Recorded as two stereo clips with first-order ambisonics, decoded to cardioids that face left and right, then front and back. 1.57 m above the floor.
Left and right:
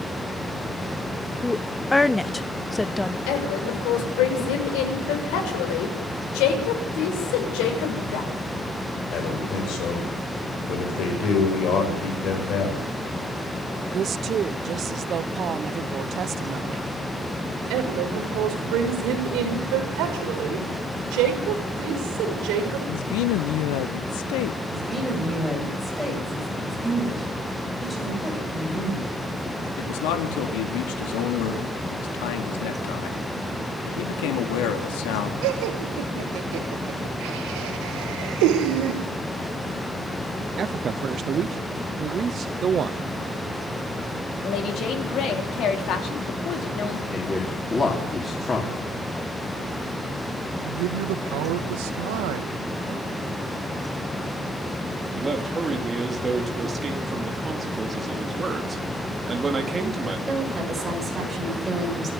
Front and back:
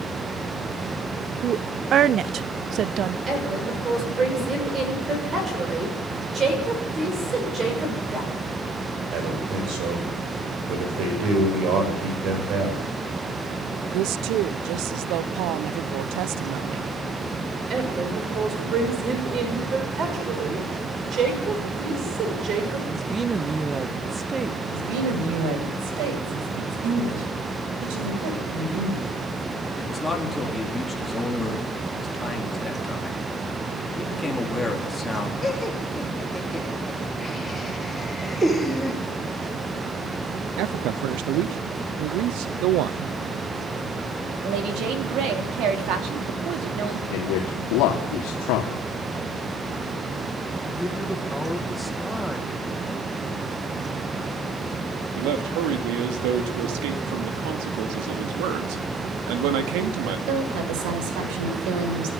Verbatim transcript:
To earn it, said Tony. Edward, of course, brings him in perpetually. Jacob this and Jacob that. I don't think so. But if they do, we ought to keep them down. This too, just as though Paul never bore testimony. Edward, of course, brings him in perpetually. Jacob this and Jacob that. In the United States. In the United States. It was not until he reached his own room, his time was that time, he became aware of the sound. Africa furnished the wheat, the Greece the wine. Lady Jane Grey carried fashion to the point of no in which luck is trump. Give you the power of the sky. He left hurriedly as though to escape from the consequences of his words, and when I came to my... Don't have the satisfaction of feeling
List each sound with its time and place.
1.4 s a woman speaking: 165° left, 0.5 m
3.3 s a woman speaking: 115° left, 7 m
9.1 s a man speaking: 135° left, 7.5 m
13.9 s a woman speaking: 150° right, 0.6 m
17.7 s a woman speaking: 125° right, 6 m
22.9 s a woman speaking: 110° left, 1.0 m
24.7 s a woman speaking: 175° left, 6.5 m
29.8 s a man speaking: 90° left, 3.5 m
35.4 s laughter: 105° right, 4 m
40.6 s a man speaking: 155° right, 0.7 m
44.4 s a woman speaking: 140° left, 3.5 m
47.1 s a man speaking: 20° left, 3.5 m
50.6 s a man speaking: 95° right, 1.7 m
55.1 s a man speaking: 165° right, 3 m
60.3 s a woman speaking: 165° right, 6 m